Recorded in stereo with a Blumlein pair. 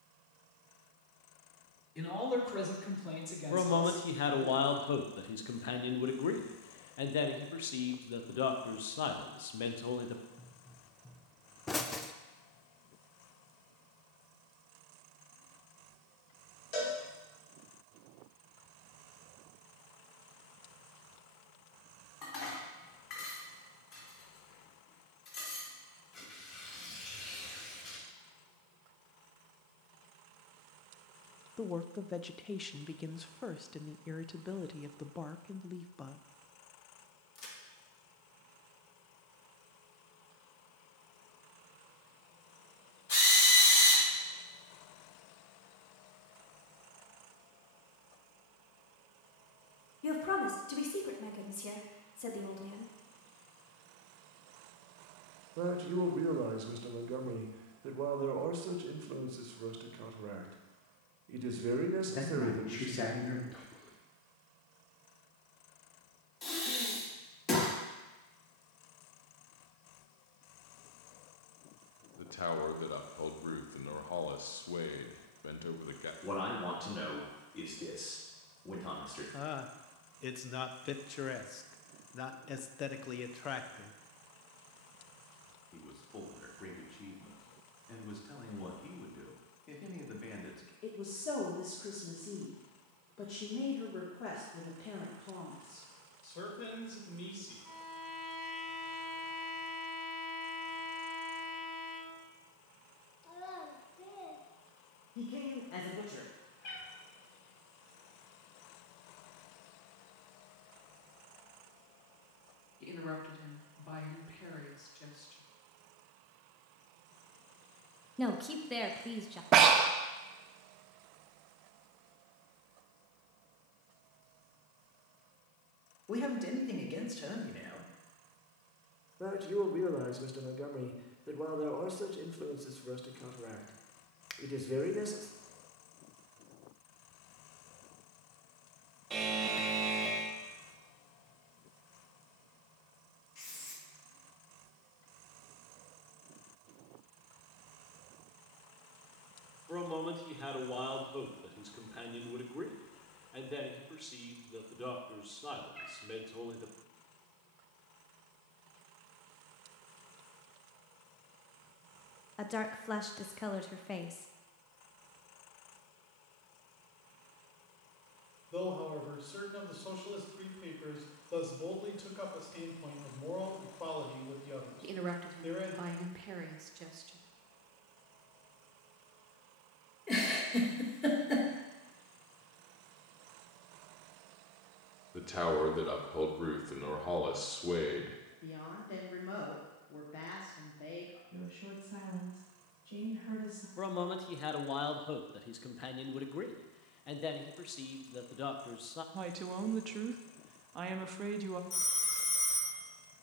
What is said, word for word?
In all their present complaints against us... For a moment he had a wild hope that his companion would agree, and then he perceived that the doctor's silence meant only the... The work of vegetation begins first in the irritability of the bark and leaf bud. You have promised to be secret, my good monsieur, said the old man. But you will realize, Mister Montgomery, that while there are such influences for us to counteract, it is very necessary that she sat in her... The tower that upheld Ruth and Norhalis swayed, bent over the gap. What I want to know is this, went on Mister Ah, it's not picturesque, not aesthetically attractive. He was full of their great achievement, and was telling what he would do if any of the bandits... It was so this Christmas Eve, but she made her request with apparent calmness. Serpens Nisi. He came as a butcher. He interrupted him by an imperious gesture. No, keep there, please, Jack. We haven't anything against her, you know. But you will realize, Mister Montgomery, that while there are such influences for us to counteract, it is very necessary. For a moment he had a wild hope that his companion would agree, and then he perceived that the doctor's silence meant only the... A dark flush discolored her face. Though, however, certain of the socialist free papers thus boldly took up a standpoint of moral equality with the others. He interrupted him Therein... by an imperious gesture. The tower that upheld Ruth and Norhalis swayed. Beyond and remote were vast and vague. There was short silence. Jane heard us. For a moment he had a wild hope that his companion would agree, and then he perceived that the doctor's... Why, to own the truth, I am afraid you are...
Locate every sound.
1.9 s a man speaking: 20° left, 3 m; by 4.5 s 55° left, 4 m
3.5 s a man speaking: 55° left, 0.8 m
10.4 s a pop: 10° left, 0.6 m
16.7 s a cowbell: 45° left, 3 m
22.2 s dishes clattering: 40° left, 3 m
26.1 s tearing paper: 30° left, 3.5 m
31.6 s a woman speaking: 15° left, 0.5 m
37.4 s a crack: 40° left, 1.6 m
43.1 s a drill: 55° left, 3.5 m
50.0 s a woman speaking: 50° left, 1.9 m
55.6 s a man speaking: 45° right, 1.2 m
62.1 s a man speaking: 45° left, 1.7 m
63.5 s whispering: 20° left, 0.7 m
66.4 s breathing: 25° left, 1.9 m
72.2 s a man speaking: 65° left, 0.7 m
76.2 s a man speaking: 30° left, 2 m
79.3 s a man speaking: 35° left, 0.7 m
85.7 s a man speaking: 30° left, 2 m
90.8 s a woman speaking: 40° left, 1.7 m
96.2 s a man speaking: 50° left, 2.5 m
97.6 s a violin: 30° left, 3 m
103.2 s a child speaking: 35° left, 2 m
105.2 s a man speaking: 45° left, 1.3 m
106.6 s a cat meowing: 50° left, 3 m
112.8 s a woman speaking: 40° left, 3 m
118.2 s a woman speaking: 5° left, 0.9 m
119.5 s breathing: 30° right, 0.8 m
126.1 s a man speaking: 30° left, 2 m
129.2 s a man speaking: 5° left, 1.7 m
134.3 s a finger snap: 10° left, 0.6 m
139.1 s a buzzer: 15° right, 1.0 m
143.3 s writing: 40° left, 2 m
149.7 s a man speaking: 10° left, 1.8 m
155.7 s a cat meowing: 5° left, 2.5 m
162.4 s a woman speaking: 20° left, 0.6 m
168.5 s a man speaking: 25° left, 2.5 m
174.8 s a woman speaking: 35° right, 1.2 m
180.1 s a giggle: 20° left, 2 m
185.1 s a man speaking: 15° left, 1.8 m
188.4 s a woman speaking: 50° left, 1.4 m
191.3 s a woman speaking: 70° left, 3.5 m
193.8 s a man speaking: 30° left, 1.0 m
199.1 s a woman speaking: 30° right, 0.9 m
201.7 s a phone ringing: 40° left, 3.5 m